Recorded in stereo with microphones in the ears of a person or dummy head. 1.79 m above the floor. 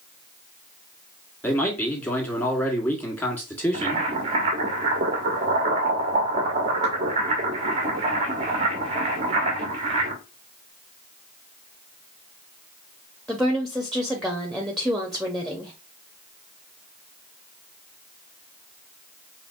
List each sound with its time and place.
1.4 s a man speaking: 10° left (ahead or behind), 1.4 m
3.7 s boiling: 40° right (ahead or behind), 1.2 m
13.3 s a woman speaking: centre (ahead or behind), 0.7 m